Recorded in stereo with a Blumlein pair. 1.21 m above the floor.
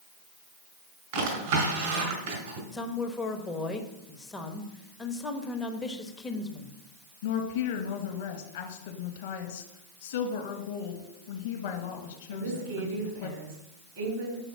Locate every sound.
1.1 s a drawer: 50° right, 3 m
2.7 s a woman speaking: 10° left, 1.2 m
7.2 s a woman speaking: 50° left, 1.5 m
12.3 s a woman speaking: 50° right, 3 m